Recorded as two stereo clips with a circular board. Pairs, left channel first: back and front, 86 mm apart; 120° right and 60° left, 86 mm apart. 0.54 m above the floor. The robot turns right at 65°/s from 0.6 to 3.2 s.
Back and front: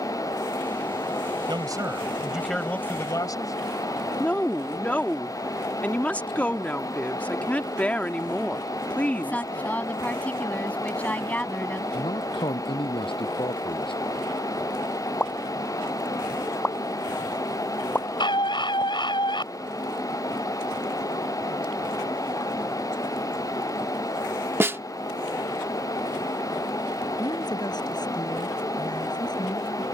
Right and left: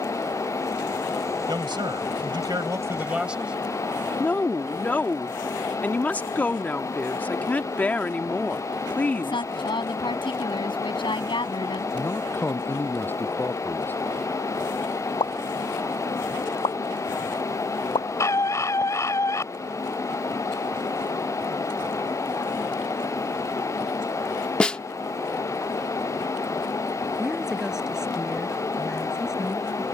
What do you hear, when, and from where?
1.5 s a man speaking: 25° left; by 3.6 s 135° left
4.2 s a woman speaking: 145° right
9.2 s a woman speaking: 105° right
11.9 s a man speaking: 170° left
15.2 s a pop: 105° right
18.2 s a scream: 170° right
24.6 s a snare drum: 45° right
27.2 s a woman speaking: 145° left